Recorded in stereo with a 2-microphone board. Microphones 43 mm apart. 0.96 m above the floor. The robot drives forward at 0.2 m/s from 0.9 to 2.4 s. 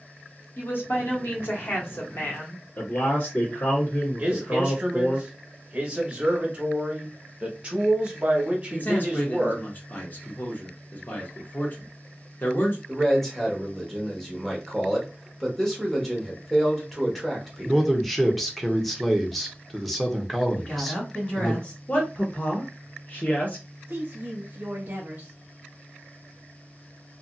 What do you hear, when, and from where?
0.6 s a woman speaking: 55° left (ahead or behind), 1.1 m; by 2.6 s 65° left (ahead or behind), 1.0 m
2.8 s a man speaking: 50° left (ahead or behind), 1.7 m
4.2 s a man speaking: 25° right (ahead or behind), 1.2 m
8.7 s a man speaking: 50° left (ahead or behind), 0.9 m
12.9 s a man speaking: 5° left (ahead or behind), 1.1 m
17.6 s a man speaking: 5° left (ahead or behind), 0.7 m
20.6 s a woman speaking: 25° left (ahead or behind), 1.5 m
21.9 s a woman speaking: 40° left (ahead or behind), 0.7 m
23.9 s a woman speaking: 50° right (ahead or behind), 0.8 m